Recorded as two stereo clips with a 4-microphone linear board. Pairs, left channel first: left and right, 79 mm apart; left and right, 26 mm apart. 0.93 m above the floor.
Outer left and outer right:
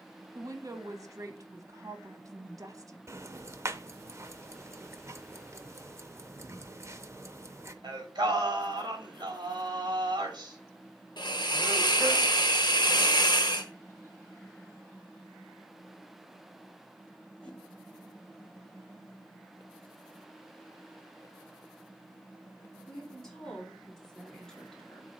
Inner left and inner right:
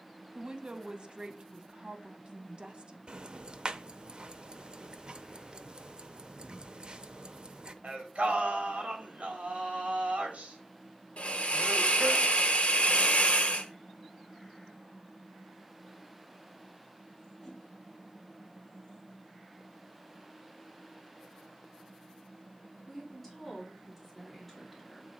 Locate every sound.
0.3 s a woman speaking: 45° right (ahead or behind), 1.0 m
3.1 s ticking: 35° right (ahead or behind), 0.7 m
7.8 s singing: 60° right (ahead or behind), 1.9 m
11.2 s a hiss: 65° left (ahead or behind), 1.2 m
17.4 s a whoosh: 10° left (ahead or behind), 3 m
22.9 s a woman speaking: 5° left (ahead or behind), 2.5 m